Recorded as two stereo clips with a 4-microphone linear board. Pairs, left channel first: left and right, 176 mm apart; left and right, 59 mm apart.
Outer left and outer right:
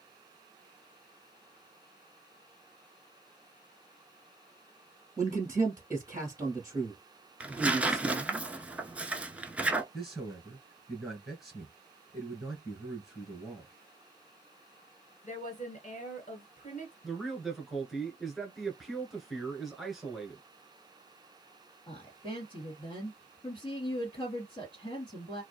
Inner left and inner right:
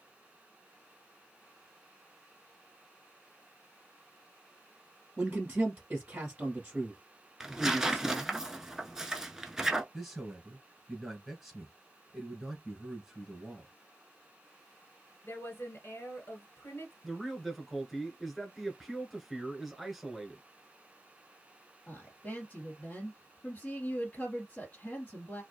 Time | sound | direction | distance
5.2 | a man speaking | 20° right (ahead or behind) | 1.3 m
7.4 | tearing paper | 10° right (ahead or behind) | 0.5 m
9.9 | a man speaking | 5° right (ahead or behind) | 1.5 m
15.2 | a woman speaking | 45° left (ahead or behind) | 1.8 m
17.0 | a man speaking | centre (ahead or behind) | 1.2 m
21.9 | a woman speaking | 25° left (ahead or behind) | 2.5 m